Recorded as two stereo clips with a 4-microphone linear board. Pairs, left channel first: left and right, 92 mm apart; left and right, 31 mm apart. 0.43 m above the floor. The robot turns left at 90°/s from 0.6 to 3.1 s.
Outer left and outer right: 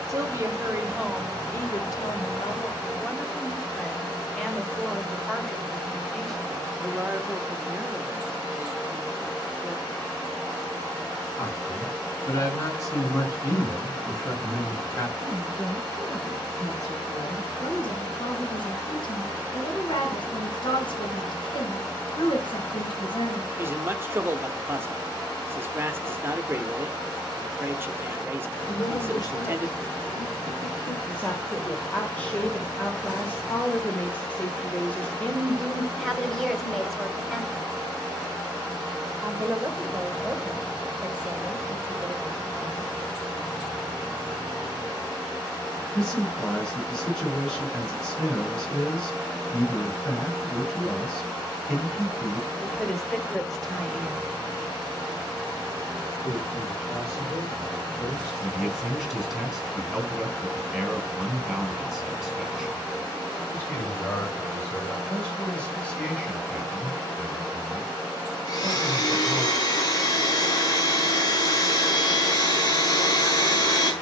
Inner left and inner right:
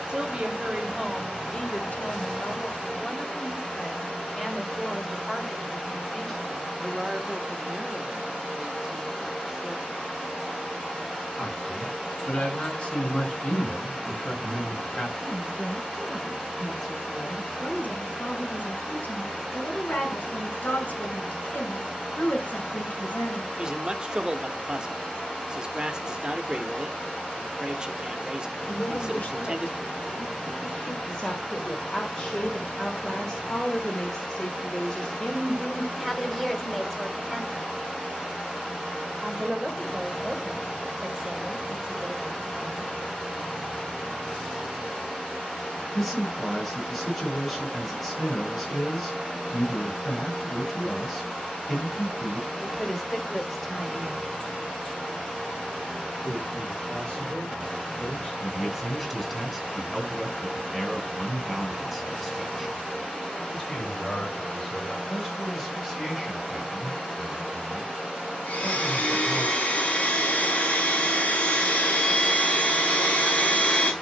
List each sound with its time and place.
0.1 s a woman speaking: 130° right, 2.0 m; by 6.7 s 5° left, 2.0 m
6.8 s a woman speaking: 15° right (ahead or behind), 0.8 m
11.4 s a man speaking: 35° left (ahead or behind), 6 m
15.2 s a woman speaking: 5° left (ahead or behind), 8.5 m
17.6 s a woman speaking: 55° left (ahead or behind), 4 m
23.6 s a man speaking: 25° right (ahead or behind), 1.1 m
28.7 s a woman speaking: 45° left (ahead or behind), 1.5 m
31.1 s a woman speaking: 15° left (ahead or behind), 1.8 m
36.0 s a woman speaking: centre (ahead or behind), 2.5 m
39.2 s a woman speaking: 15° right (ahead or behind), 2 m
45.9 s a man speaking: 5° left (ahead or behind), 5 m
52.6 s a woman speaking: centre (ahead or behind), 1.6 m
56.2 s a man speaking: 20° left (ahead or behind), 7 m
58.4 s a man speaking: centre (ahead or behind), 4 m
63.4 s a man speaking: 20° left (ahead or behind), 9.5 m
65.1 s a man speaking: 10° left (ahead or behind), 4 m
68.5 s a blender: 40° left (ahead or behind), 4 m